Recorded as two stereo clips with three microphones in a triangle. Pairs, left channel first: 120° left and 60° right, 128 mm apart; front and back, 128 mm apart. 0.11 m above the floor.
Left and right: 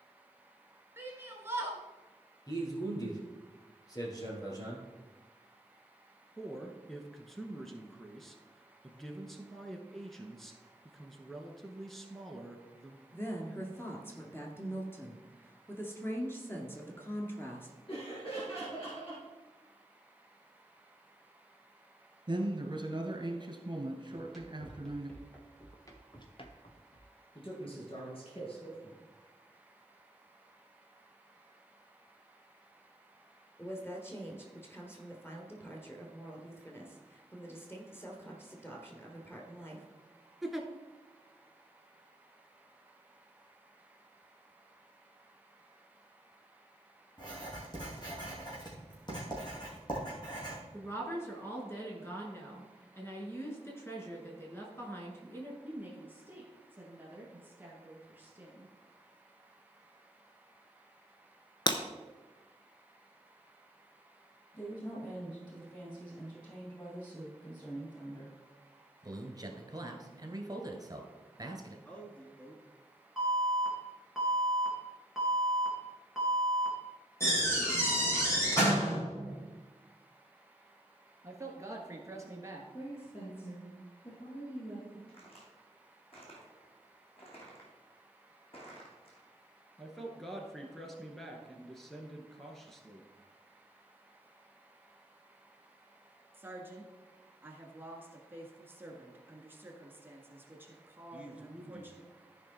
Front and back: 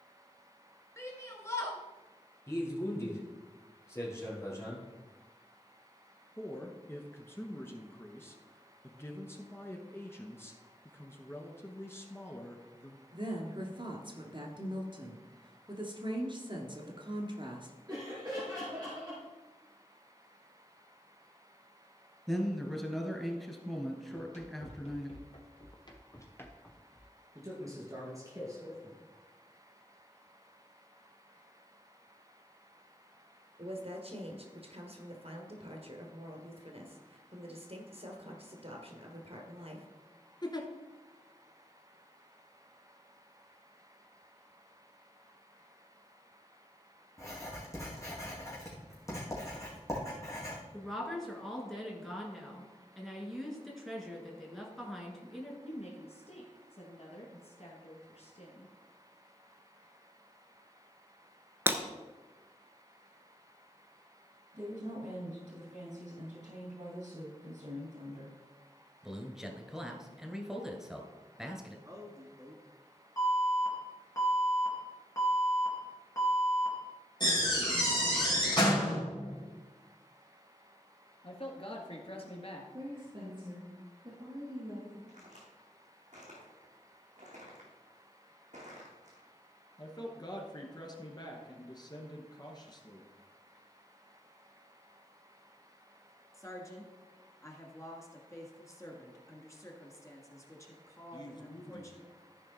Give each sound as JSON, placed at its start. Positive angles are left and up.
{"t": 1.0, "sound": "a shout", "azimuth_deg": -25, "distance_m": 1.4}
{"t": 2.5, "sound": "a man speaking", "azimuth_deg": 65, "distance_m": 3.0}
{"t": 6.4, "sound": "a man speaking", "azimuth_deg": 35, "distance_m": 1.1}
{"t": 13.1, "sound": "a woman speaking", "azimuth_deg": 180, "distance_m": 1.6}
{"t": 17.9, "sound": "laughter", "azimuth_deg": 135, "distance_m": 2.5}
{"t": 22.3, "sound": "a man speaking", "azimuth_deg": -90, "distance_m": 1.4}
{"t": 24.1, "sound": "running footsteps", "azimuth_deg": 25, "distance_m": 3.0}
{"t": 27.4, "sound": "a man speaking", "azimuth_deg": 125, "distance_m": 2.0}
{"t": 33.6, "sound": "a woman speaking", "azimuth_deg": -175, "distance_m": 1.9}
{"t": 40.4, "sound": "a giggle", "azimuth_deg": 25, "distance_m": 0.9}
{"t": 47.2, "sound": "writing", "azimuth_deg": 65, "distance_m": 3.5}
{"t": 50.7, "sound": "a woman speaking", "azimuth_deg": 85, "distance_m": 1.8}
{"t": 55.6, "sound": "a woman speaking", "azimuth_deg": 10, "distance_m": 2.0}
{"t": 61.7, "sound": "breaking glass", "azimuth_deg": 120, "distance_m": 0.8}
{"t": 64.5, "sound": "a woman speaking", "azimuth_deg": 175, "distance_m": 4.0}
{"t": 69.0, "sound": "a man speaking", "azimuth_deg": -95, "distance_m": 1.3}
{"t": 71.8, "sound": "a man speaking", "azimuth_deg": -175, "distance_m": 1.4}
{"t": 73.2, "sound": "an alarm", "azimuth_deg": 25, "distance_m": 2.5}
{"t": 77.2, "sound": "a door slam", "azimuth_deg": 50, "distance_m": 3.5}
{"t": 81.2, "sound": "a man speaking", "azimuth_deg": -5, "distance_m": 1.8}
{"t": 82.7, "sound": "a woman speaking", "azimuth_deg": 140, "distance_m": 3.0}
{"t": 85.1, "sound": "a crack", "azimuth_deg": 160, "distance_m": 3.0}
{"t": 89.8, "sound": "a man speaking", "azimuth_deg": 35, "distance_m": 1.6}
{"t": 96.3, "sound": "a woman speaking", "azimuth_deg": -15, "distance_m": 1.6}
{"t": 101.1, "sound": "a man speaking", "azimuth_deg": 10, "distance_m": 1.3}